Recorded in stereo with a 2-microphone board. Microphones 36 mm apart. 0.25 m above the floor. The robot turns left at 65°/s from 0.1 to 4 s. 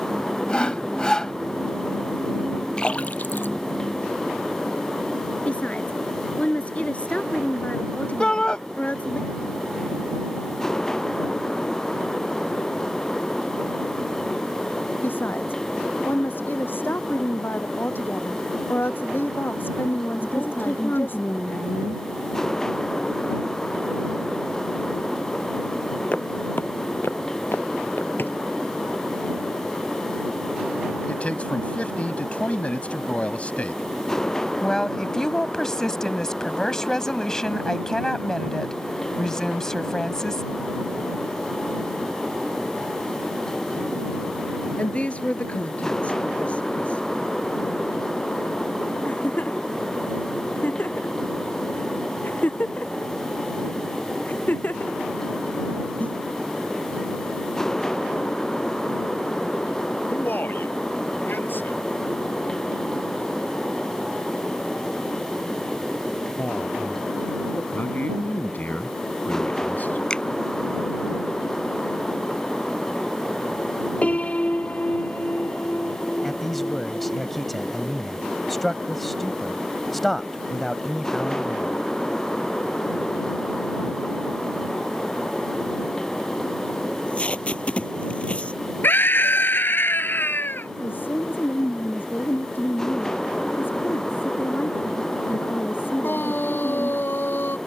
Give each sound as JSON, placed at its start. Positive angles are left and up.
{"t": 0.5, "sound": "sawing", "side_deg": 25}
{"t": 2.8, "sound": "a splash", "side_deg": 25}
{"t": 5.5, "sound": "a woman speaking", "side_deg": 40}
{"t": 8.2, "sound": "a shout", "side_deg": 25}
{"t": 15.0, "sound": "a woman speaking", "side_deg": 65}
{"t": 20.2, "sound": "a woman speaking", "side_deg": 60}
{"t": 26.1, "sound": "footsteps", "side_deg": 40}
{"t": 28.2, "sound": "a drawer", "side_deg": 75}
{"t": 31.1, "sound": "a man speaking", "side_deg": 40}
{"t": 34.6, "sound": "a woman speaking", "side_deg": 15}
{"t": 44.8, "sound": "a woman speaking", "side_deg": 40}
{"t": 49.0, "sound": "a giggle", "side_deg": 50}
{"t": 56.0, "sound": "a snare drum", "side_deg": 45}
{"t": 60.1, "sound": "a man speaking", "side_deg": 70}
{"t": 66.4, "sound": "a man speaking", "side_deg": 55}
{"t": 67.7, "sound": "a man speaking", "side_deg": 55}
{"t": 70.1, "sound": "a finger snap", "side_deg": 25}
{"t": 74.0, "sound": "a piano", "side_deg": 40}
{"t": 76.2, "sound": "a man speaking", "side_deg": 5}
{"t": 86.9, "sound": "tape being pulled", "side_deg": 35}
{"t": 88.8, "sound": "a scream", "side_deg": 75}
{"t": 90.8, "sound": "a woman speaking", "side_deg": 70}
{"t": 96.0, "sound": "a scream", "side_deg": 75}